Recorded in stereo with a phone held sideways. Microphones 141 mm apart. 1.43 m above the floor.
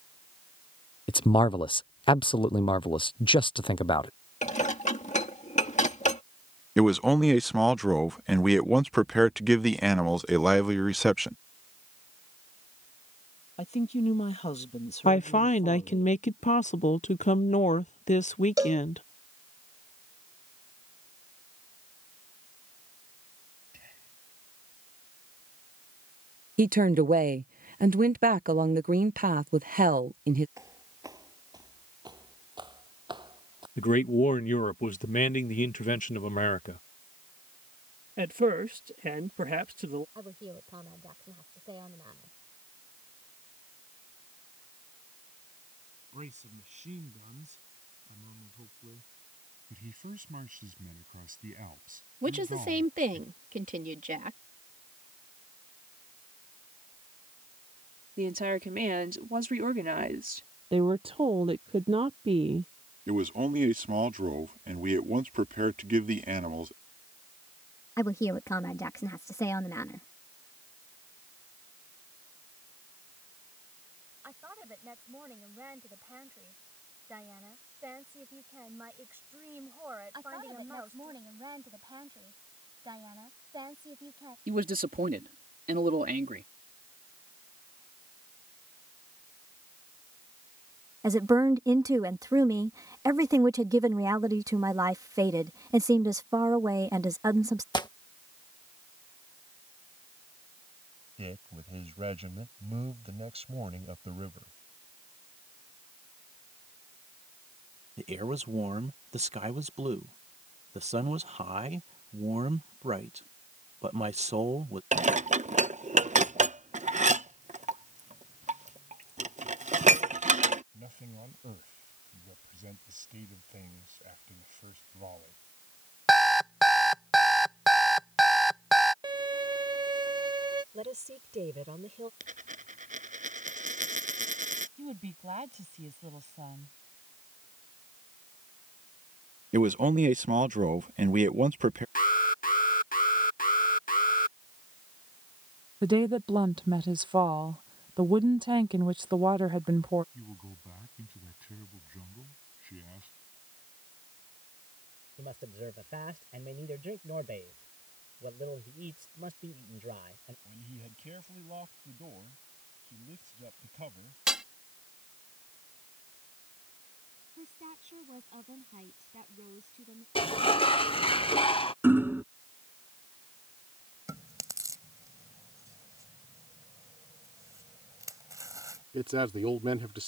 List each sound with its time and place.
1.1 s a man speaking: 35° left (ahead or behind)
4.4 s dishes clattering: 55° left (ahead or behind)
6.8 s a man speaking: centre (ahead or behind)
13.6 s a woman speaking: 50° left (ahead or behind)
15.1 s a woman speaking: 55° left (ahead or behind)
18.6 s a cowbell: 25° right (ahead or behind)
23.7 s whispering: 90° right
26.6 s a woman speaking: 80° right
30.6 s footsteps: 20° right (ahead or behind); by 33.7 s 35° right (ahead or behind)
33.8 s a man speaking: 65° left (ahead or behind)
38.2 s a man speaking: 80° right
40.1 s a woman speaking: 35° right (ahead or behind)
46.1 s a man speaking: 55° right (ahead or behind)
49.7 s a man speaking: 75° right (ahead or behind)
52.2 s a woman speaking: 70° right (ahead or behind)
58.2 s a woman speaking: 90° right
60.7 s a woman speaking: 40° right (ahead or behind)
63.1 s a man speaking: 75° right (ahead or behind)
68.0 s a woman speaking: 20° left (ahead or behind)
74.2 s a woman speaking: 15° right (ahead or behind)
80.1 s a woman speaking: 30° right (ahead or behind)
84.5 s a man speaking: 85° right
91.0 s a woman speaking: 25° right (ahead or behind)
97.7 s tearing paper: 30° left (ahead or behind)
101.2 s a man speaking: 45° right (ahead or behind)
108.0 s a man speaking: 50° right (ahead or behind)
114.9 s dishes clattering: 55° right (ahead or behind)
120.7 s a man speaking: 65° right (ahead or behind)
126.1 s an alarm clock: centre (ahead or behind)
129.0 s a violin: 30° right (ahead or behind)
130.7 s a woman speaking: 55° right (ahead or behind)
132.2 s a dropped coin: 65° right (ahead or behind)
134.8 s a woman speaking: 55° right (ahead or behind)
139.5 s a man speaking: 65° right (ahead or behind)
141.9 s an alarm: 75° left (ahead or behind)
145.8 s a woman speaking: 35° right (ahead or behind)
150.1 s a man speaking: 10° right (ahead or behind)
155.2 s a man speaking: 80° right
160.4 s a man speaking: 65° right (ahead or behind)
164.3 s hammering: 5° right (ahead or behind)
167.4 s a woman speaking: 55° right (ahead or behind)
170.2 s a sliding door: 40° left (ahead or behind)
171.8 s hammering: 15° right (ahead or behind)
174.1 s chewing: 25° right (ahead or behind)
178.9 s a man speaking: 40° right (ahead or behind)